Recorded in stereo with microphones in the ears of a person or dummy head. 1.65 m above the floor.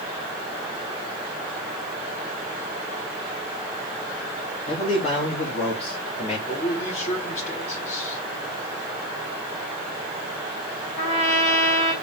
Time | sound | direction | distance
4.7 | a man speaking | 40° left (ahead or behind) | 3 m
6.5 | a man speaking | 40° left (ahead or behind) | 4 m
11.0 | a trumpet | 35° left (ahead or behind) | 1.7 m